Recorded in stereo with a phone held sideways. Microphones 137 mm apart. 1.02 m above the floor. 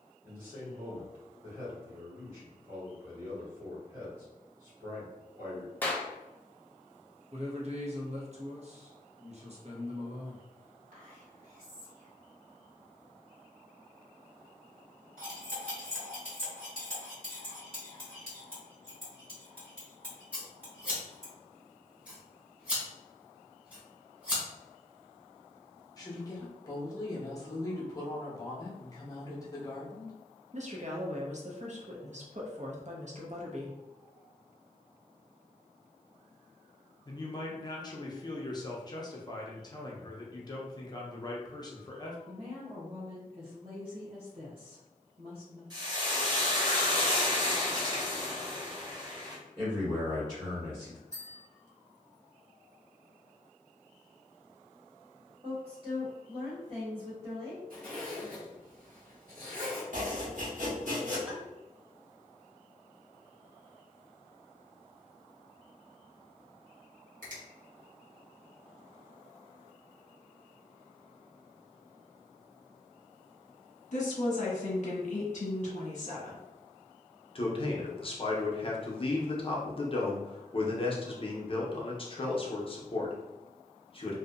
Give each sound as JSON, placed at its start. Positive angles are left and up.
{"t": 0.2, "sound": "a man speaking", "side_deg": -20, "distance_m": 1.4}
{"t": 5.8, "sound": "a clap", "side_deg": 15, "distance_m": 0.5}
{"t": 7.3, "sound": "a man speaking", "side_deg": -50, "distance_m": 0.7}
{"t": 10.9, "sound": "whispering", "side_deg": -65, "distance_m": 1.4}
{"t": 15.2, "sound": "cutlery clinking", "side_deg": -75, "distance_m": 1.7}
{"t": 20.3, "sound": "scissors", "side_deg": -10, "distance_m": 1.1}
{"t": 26.0, "sound": "a woman speaking", "side_deg": 25, "distance_m": 0.8}
{"t": 30.5, "sound": "a woman speaking", "side_deg": -55, "distance_m": 0.6}
{"t": 37.0, "sound": "a man speaking", "side_deg": 30, "distance_m": 0.5}
{"t": 42.3, "sound": "a woman speaking", "side_deg": -40, "distance_m": 0.6}
{"t": 45.7, "sound": "frying", "side_deg": -30, "distance_m": 1.1}
{"t": 49.6, "sound": "a man speaking", "side_deg": -25, "distance_m": 1.0}
{"t": 51.1, "sound": "a bell", "side_deg": -55, "distance_m": 1.3}
{"t": 55.4, "sound": "a woman speaking", "side_deg": -40, "distance_m": 1.1}
{"t": 57.7, "sound": "a zipper", "side_deg": -75, "distance_m": 1.6}
{"t": 59.9, "sound": "chopping", "side_deg": -65, "distance_m": 1.3}
{"t": 61.3, "sound": "tapping", "side_deg": -10, "distance_m": 0.8}
{"t": 67.2, "sound": "a finger snap", "side_deg": -70, "distance_m": 1.0}
{"t": 73.9, "sound": "a woman speaking", "side_deg": 50, "distance_m": 1.1}
{"t": 77.3, "sound": "a man speaking", "side_deg": 40, "distance_m": 0.6}